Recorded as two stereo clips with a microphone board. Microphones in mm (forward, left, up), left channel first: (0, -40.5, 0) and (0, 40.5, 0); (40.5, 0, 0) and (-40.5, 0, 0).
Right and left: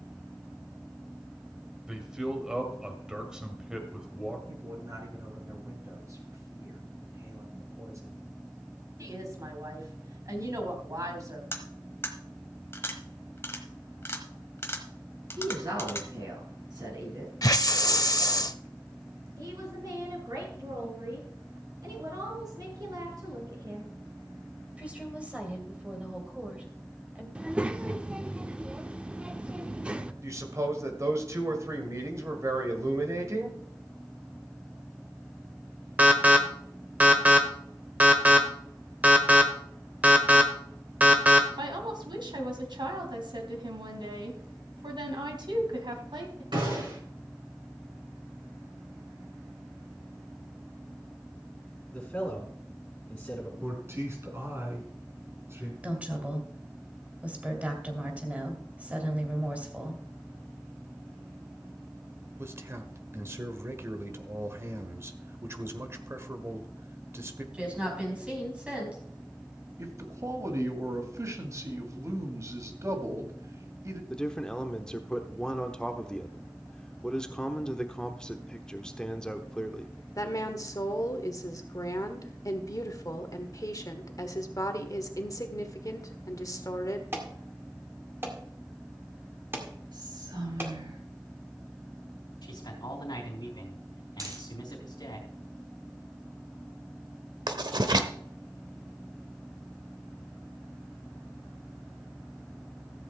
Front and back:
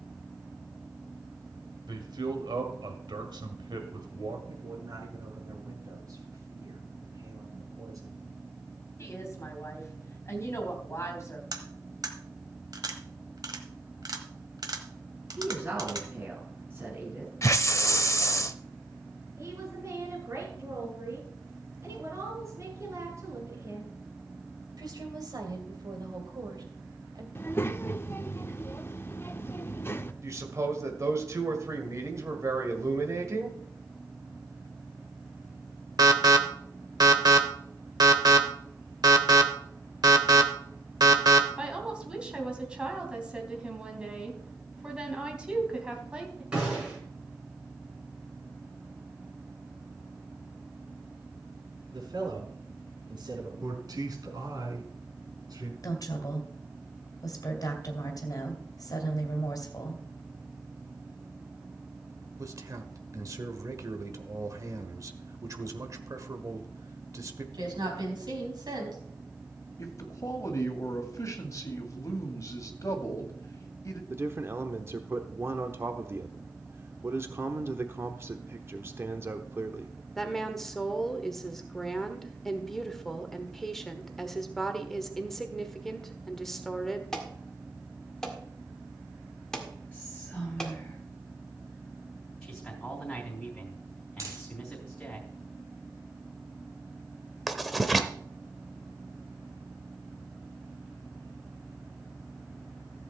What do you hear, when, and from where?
1.9 s a man speaking: 170° left, 2.0 m
4.5 s a man speaking: 140° left, 5.5 m
9.0 s a woman speaking: 55° left, 4 m
11.5 s cutlery clinking: 150° right, 1.2 m
15.4 s a woman speaking: 115° left, 6 m
17.4 s a hiss: 50° right, 0.5 m
19.4 s a woman speaking: 130° left, 6.5 m
24.8 s a woman speaking: 160° left, 2.5 m
27.4 s a child speaking: 25° left, 0.5 m
30.2 s a man speaking: 135° left, 1.9 m
36.0 s an alarm: 160° left, 1.2 m
41.6 s a woman speaking: 100° left, 2.5 m
46.5 s a gunshot: 100° left, 6.5 m
51.9 s a man speaking: 165° right, 4.5 m
53.6 s a man speaking: 150° left, 4.5 m
55.8 s a woman speaking: 20° left, 2.5 m
62.4 s a man speaking: 140° left, 1.3 m
67.5 s a woman speaking: 165° left, 4 m
69.8 s a man speaking: 45° left, 2 m
74.1 s a man speaking: 165° right, 1.0 m
80.2 s a woman speaking: 85° right, 1.4 m
87.1 s an alarm: 75° left, 2 m
89.9 s whispering: 70° left, 8 m
92.4 s a man speaking: 85° right, 3 m
94.2 s a dropped coin: 130° left, 3 m
97.5 s writing: 90° left, 1.0 m